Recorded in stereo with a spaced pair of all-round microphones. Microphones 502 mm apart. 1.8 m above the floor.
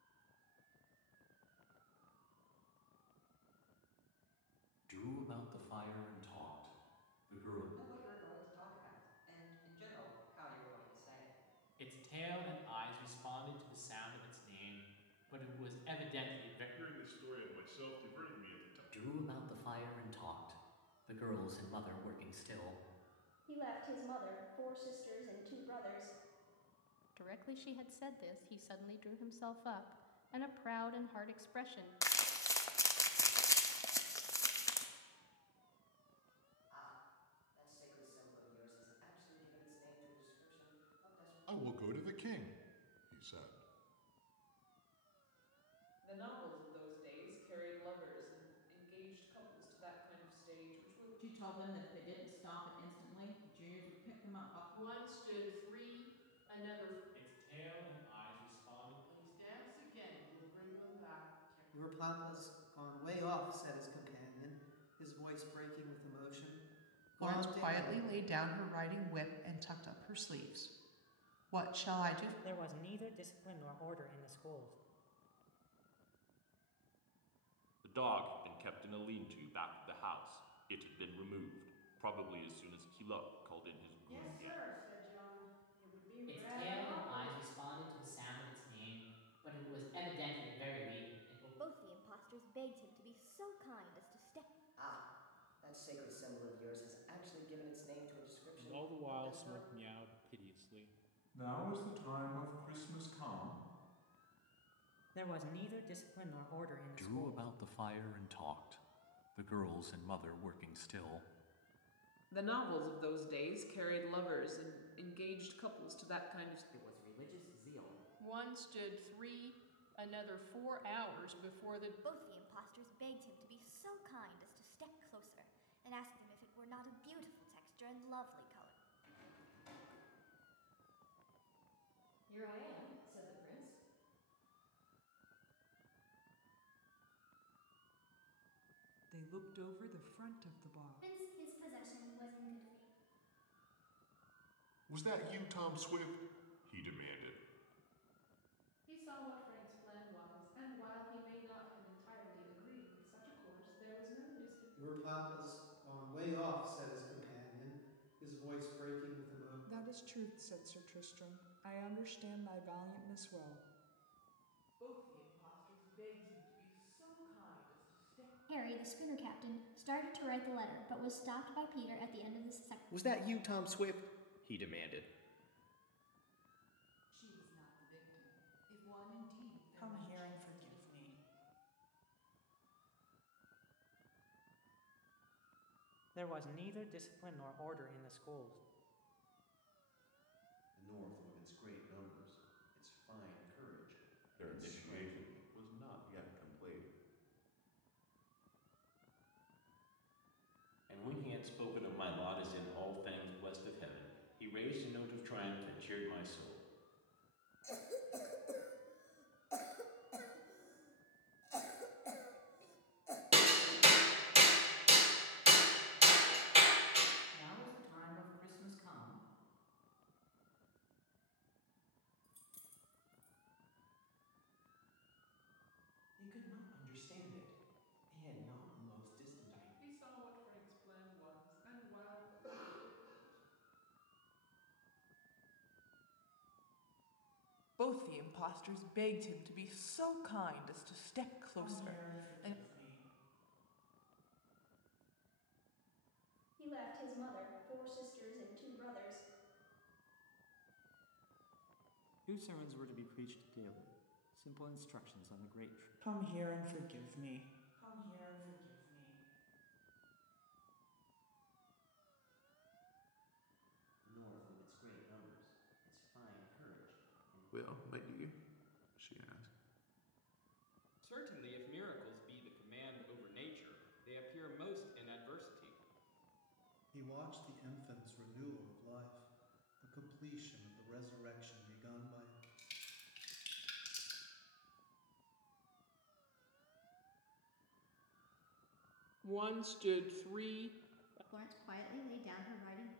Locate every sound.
4.9 s a man speaking: 45° left (ahead or behind), 1.4 m; by 7.6 s 50° left (ahead or behind), 4 m
7.7 s a man speaking: 30° left (ahead or behind), 4.5 m
11.8 s a man speaking: 45° left (ahead or behind), 1.8 m
16.8 s a man speaking: 30° right (ahead or behind), 2 m
18.9 s a man speaking: 55° left (ahead or behind), 1.5 m
23.5 s a woman speaking: 45° right (ahead or behind), 1.1 m
27.2 s a woman speaking: 50° left (ahead or behind), 0.6 m
32.0 s crumpling: 5° left (ahead or behind), 0.5 m
36.7 s a man speaking: 35° left (ahead or behind), 5.5 m
41.5 s a man speaking: 45° right (ahead or behind), 0.7 m
46.0 s a woman speaking: 75° left (ahead or behind), 3.5 m
51.2 s a woman speaking: 30° left (ahead or behind), 3 m
54.7 s a woman speaking: 55° left (ahead or behind), 5.5 m
57.1 s a man speaking: 80° left, 4 m
59.0 s a woman speaking: 45° left (ahead or behind), 4.5 m
61.7 s a man speaking: 45° left (ahead or behind), 1.5 m
67.2 s a woman speaking: 50° right (ahead or behind), 0.7 m
72.4 s a man speaking: 15° left (ahead or behind), 0.6 m
77.8 s a man speaking: 35° right (ahead or behind), 0.7 m
84.1 s a woman speaking: 10° right (ahead or behind), 4 m
86.3 s a man speaking: 10° left (ahead or behind), 5 m
91.6 s a woman speaking: 5° right (ahead or behind), 0.5 m
94.8 s a man speaking: 15° right (ahead or behind), 2.5 m
98.6 s a man speaking: 15° right (ahead or behind), 0.6 m
101.3 s a man speaking: 40° left (ahead or behind), 2.5 m
105.2 s a man speaking: 20° left (ahead or behind), 0.7 m
107.0 s a man speaking: 55° left (ahead or behind), 0.5 m
112.3 s a woman speaking: 30° left (ahead or behind), 0.9 m
116.7 s a man speaking: 35° left (ahead or behind), 0.9 m
118.2 s a woman speaking: 65° right (ahead or behind), 0.8 m
122.0 s a woman speaking: 45° right (ahead or behind), 0.6 m
129.0 s a rattle: 70° left (ahead or behind), 4.5 m
132.3 s a woman speaking: 60° left (ahead or behind), 1.5 m
139.1 s a woman speaking: 30° right (ahead or behind), 0.6 m
141.0 s a woman speaking: 55° left (ahead or behind), 3.5 m
144.9 s a man speaking: 40° right (ahead or behind), 0.9 m
148.9 s a woman speaking: 80° left, 3.5 m
154.8 s a man speaking: 15° right (ahead or behind), 3.5 m
159.7 s a woman speaking: 55° right (ahead or behind), 0.6 m
164.8 s a woman speaking: centre (ahead or behind), 2.5 m
168.5 s a woman speaking: 30° right (ahead or behind), 0.6 m
172.9 s a man speaking: 20° left (ahead or behind), 0.5 m
177.1 s a woman speaking: 40° left (ahead or behind), 2.5 m
179.8 s a woman speaking: 65° left (ahead or behind), 1.5 m
186.2 s a man speaking: centre (ahead or behind), 0.7 m
190.8 s a man speaking: 20° right (ahead or behind), 2.5 m
194.4 s a man speaking: 80° left, 1.8 m
200.9 s a man speaking: 50° left (ahead or behind), 1.6 m
207.6 s a cough: 5° left (ahead or behind), 1.2 m
213.3 s hammering: 10° right (ahead or behind), 1.2 m
217.3 s a man speaking: 40° left (ahead or behind), 3.5 m
222.2 s keys jangling: 25° left (ahead or behind), 1.3 m
226.2 s a woman speaking: centre (ahead or behind), 4.5 m
229.8 s a woman speaking: 20° right (ahead or behind), 3 m
232.3 s a cough: 5° right (ahead or behind), 1.7 m
237.8 s a woman speaking: 60° left (ahead or behind), 0.7 m
241.5 s a woman speaking: 85° left, 5.5 m
246.6 s a woman speaking: 15° right (ahead or behind), 2.5 m
252.3 s a man speaking: 40° left (ahead or behind), 0.6 m
256.0 s a woman speaking: 15° right (ahead or behind), 0.7 m
257.8 s a woman speaking: 20° left (ahead or behind), 5 m
264.1 s a man speaking: 35° right (ahead or behind), 1.4 m
267.5 s a man speaking: 35° left (ahead or behind), 0.7 m
271.0 s a man speaking: 35° left (ahead or behind), 1.1 m
276.9 s a man speaking: 20° right (ahead or behind), 1.4 m
282.4 s a crack: 65° left (ahead or behind), 1.5 m
289.2 s a woman speaking: 15° right (ahead or behind), 0.5 m
291.3 s a woman speaking: 30° left (ahead or behind), 0.6 m